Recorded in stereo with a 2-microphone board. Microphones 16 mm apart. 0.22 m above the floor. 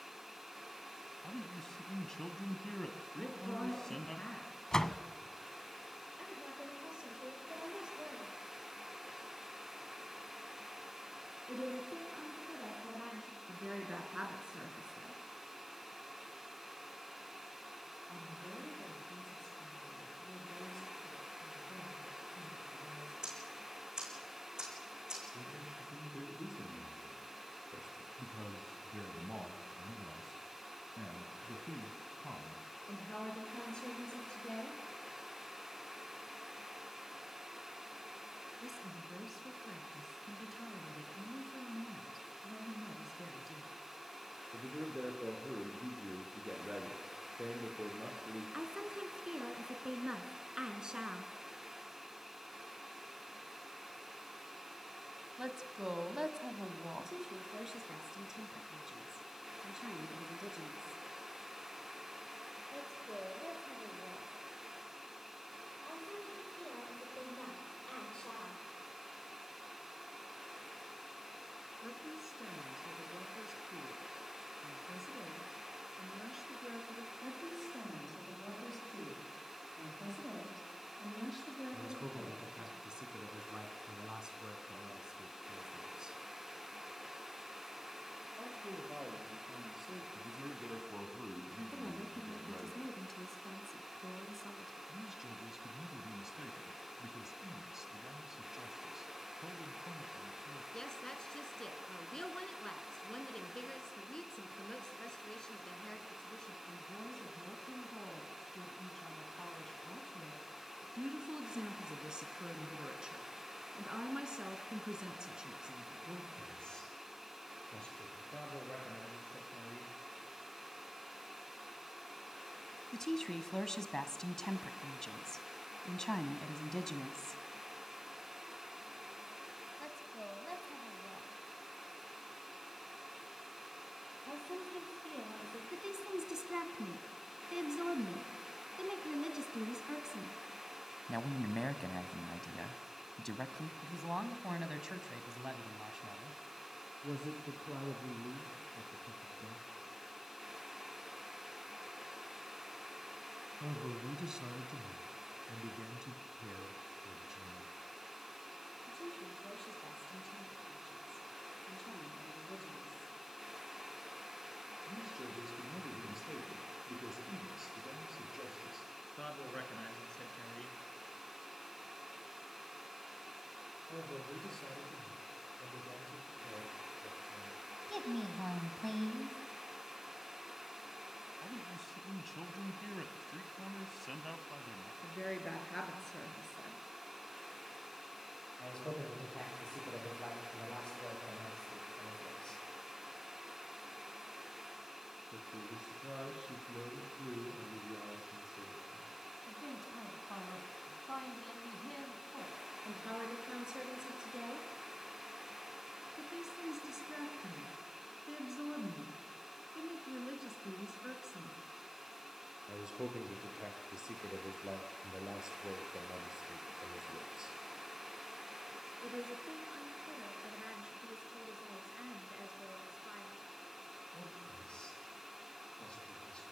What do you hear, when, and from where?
1.2 s a man speaking: 35° left (ahead or behind), 1.4 m
3.2 s a woman speaking: 55° left (ahead or behind), 3.5 m
4.7 s a door slam: 50° left (ahead or behind), 0.9 m
6.2 s a woman speaking: 70° right (ahead or behind), 5.5 m
11.5 s a woman speaking: 5° left (ahead or behind), 3 m
13.5 s a woman speaking: 55° right (ahead or behind), 3 m
18.1 s a woman speaking: 30° left (ahead or behind), 8.5 m
23.2 s ticking: 50° right (ahead or behind), 4 m
25.3 s a man speaking: 25° right (ahead or behind), 4.5 m
28.2 s a man speaking: 5° left (ahead or behind), 2.0 m
32.9 s a woman speaking: 65° left (ahead or behind), 4.5 m
38.6 s a woman speaking: 5° right (ahead or behind), 3 m
44.5 s a man speaking: 35° right (ahead or behind), 3 m
48.5 s a woman speaking: 55° right (ahead or behind), 2.5 m
55.4 s a woman speaking: 35° right (ahead or behind), 1.2 m
57.0 s a woman speaking: 30° right (ahead or behind), 4 m
62.7 s a woman speaking: 30° left (ahead or behind), 4.5 m
65.8 s a woman speaking: 80° left, 8 m
71.8 s a woman speaking: 20° right (ahead or behind), 3 m
77.2 s a woman speaking: centre (ahead or behind), 8.5 m
81.7 s a man speaking: 50° right (ahead or behind), 2.5 m
88.4 s a man speaking: centre (ahead or behind), 4.5 m
90.2 s a man speaking: 15° right (ahead or behind), 1.8 m
91.7 s a woman speaking: 15° left (ahead or behind), 1.9 m
94.9 s a man speaking: 20° right (ahead or behind), 1.2 m
100.7 s a woman speaking: 45° left (ahead or behind), 2.5 m
106.7 s a woman speaking: 30° left (ahead or behind), 2 m
111.0 s a woman speaking: 60° right (ahead or behind), 2.5 m
116.0 s a man speaking: 65° left (ahead or behind), 5.5 m
118.3 s a man speaking: 60° left (ahead or behind), 4 m
122.9 s a woman speaking: 40° left (ahead or behind), 1.3 m
129.8 s a woman speaking: 40° left (ahead or behind), 1.4 m
134.2 s a woman speaking: 25° left (ahead or behind), 5.5 m
135.7 s a woman speaking: 35° right (ahead or behind), 2 m
141.1 s a man speaking: 20° left (ahead or behind), 1.1 m
143.8 s a man speaking: 35° right (ahead or behind), 1.3 m
147.0 s a man speaking: 15° right (ahead or behind), 2 m
153.6 s a man speaking: 35° right (ahead or behind), 1.4 m
158.9 s a woman speaking: 25° left (ahead or behind), 6.5 m
164.9 s a man speaking: 20° right (ahead or behind), 5 m
169.2 s a man speaking: 45° left (ahead or behind), 3 m
173.9 s a man speaking: 20° left (ahead or behind), 5.5 m
177.9 s a woman speaking: centre (ahead or behind), 1.6 m
181.4 s a man speaking: centre (ahead or behind), 1.2 m
185.0 s a woman speaking: 30° left (ahead or behind), 3 m
188.6 s a man speaking: 50° left (ahead or behind), 8.5 m
195.3 s a man speaking: 30° right (ahead or behind), 3 m
199.4 s a man speaking: 15° left (ahead or behind), 2 m
202.8 s a woman speaking: 45° right (ahead or behind), 4 m
206.2 s a woman speaking: 25° right (ahead or behind), 3 m
212.7 s a man speaking: 40° right (ahead or behind), 3.5 m
219.0 s a woman speaking: 60° right (ahead or behind), 3 m
224.1 s a man speaking: 75° left (ahead or behind), 9 m